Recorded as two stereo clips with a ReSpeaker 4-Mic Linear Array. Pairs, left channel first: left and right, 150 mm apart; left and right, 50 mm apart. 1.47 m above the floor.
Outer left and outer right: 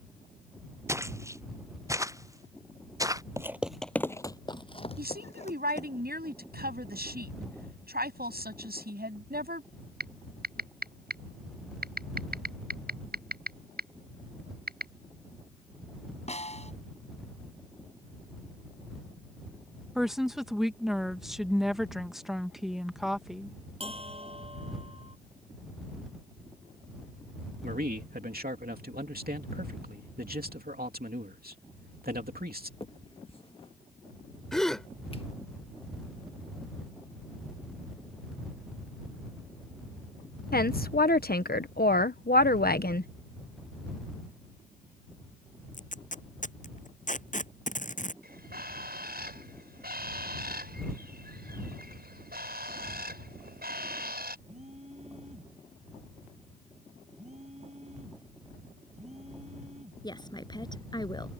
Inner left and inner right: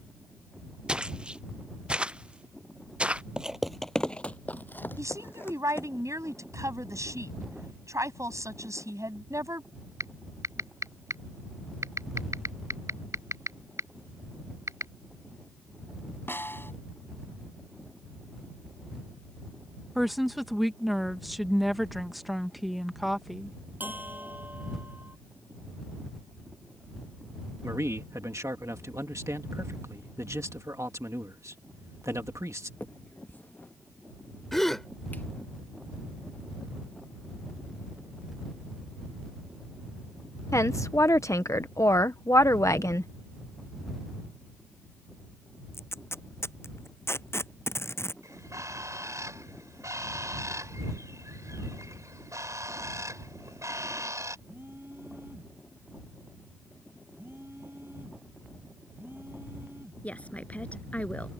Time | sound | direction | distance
0.9 | footsteps | 20° right (ahead or behind) | ?
3.4 | footsteps | 20° right (ahead or behind) | ?
5.0 | a woman speaking | 80° right | ?
10.0 | typing on a keyboard | 85° right | ?
16.3 | a snare drum | 45° left (ahead or behind) | ?
19.9 | a woman speaking | centre (ahead or behind) | ?
23.8 | a bell | 40° right (ahead or behind) | ?
27.6 | a man speaking | 75° right (ahead or behind) | ?
32.8 | a finger snap | 35° left (ahead or behind) | ?
34.5 | a gasp | 5° left (ahead or behind) | ?
40.5 | a woman speaking | 80° left | ?
45.7 | tape being pulled | 55° left (ahead or behind) | ?
48.2 | a bird | 90° right | ?
54.5 | a phone buzzing | 50° right (ahead or behind) | ?
60.0 | a woman speaking | 25° left (ahead or behind) | ?